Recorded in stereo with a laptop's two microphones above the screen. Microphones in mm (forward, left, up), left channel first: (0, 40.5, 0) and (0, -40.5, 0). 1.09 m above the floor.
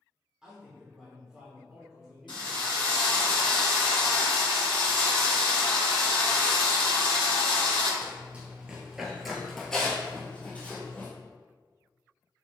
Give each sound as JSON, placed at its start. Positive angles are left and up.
{"t": 0.4, "sound": "a man speaking", "side_deg": -10, "distance_m": 1.1}
{"t": 2.3, "sound": "a drill", "side_deg": 70, "distance_m": 1.2}
{"t": 8.0, "sound": "running footsteps", "side_deg": -20, "distance_m": 1.1}